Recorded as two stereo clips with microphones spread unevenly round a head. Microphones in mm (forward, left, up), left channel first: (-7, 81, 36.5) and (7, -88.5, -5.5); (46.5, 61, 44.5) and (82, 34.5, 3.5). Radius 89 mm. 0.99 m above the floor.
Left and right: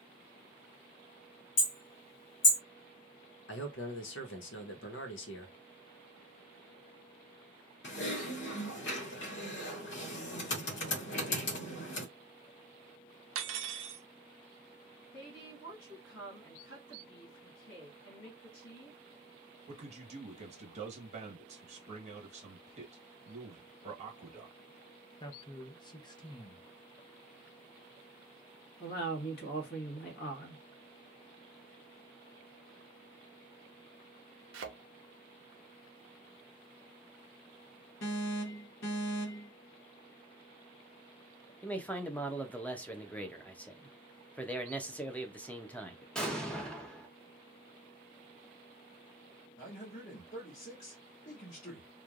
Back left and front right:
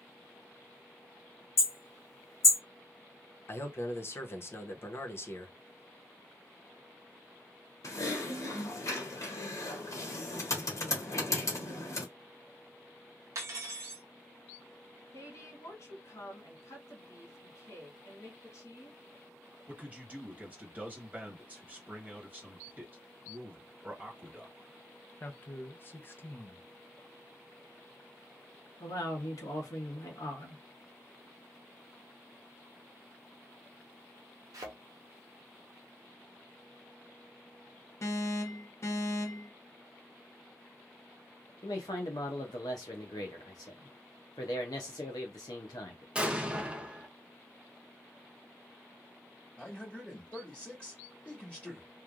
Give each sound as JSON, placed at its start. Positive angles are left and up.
{"t": 1.6, "sound": "hammering", "azimuth_deg": 135, "distance_m": 1.5}
{"t": 3.5, "sound": "a man speaking", "azimuth_deg": 85, "distance_m": 1.0}
{"t": 7.8, "sound": "typing on a keyboard", "azimuth_deg": 105, "distance_m": 1.4}
{"t": 13.3, "sound": "cutlery clinking", "azimuth_deg": -70, "distance_m": 0.6}
{"t": 15.1, "sound": "a woman speaking", "azimuth_deg": 120, "distance_m": 1.9}
{"t": 19.7, "sound": "a man speaking", "azimuth_deg": -50, "distance_m": 1.2}
{"t": 25.2, "sound": "a man speaking", "azimuth_deg": 40, "distance_m": 0.7}
{"t": 28.8, "sound": "a woman speaking", "azimuth_deg": 130, "distance_m": 1.3}
{"t": 34.5, "sound": "a thud", "azimuth_deg": -70, "distance_m": 0.8}
{"t": 38.0, "sound": "an alarm", "azimuth_deg": 105, "distance_m": 1.3}
{"t": 41.6, "sound": "a man speaking", "azimuth_deg": 180, "distance_m": 0.6}
{"t": 46.1, "sound": "an explosion", "azimuth_deg": 5, "distance_m": 0.8}
{"t": 49.6, "sound": "a man speaking", "azimuth_deg": 45, "distance_m": 1.3}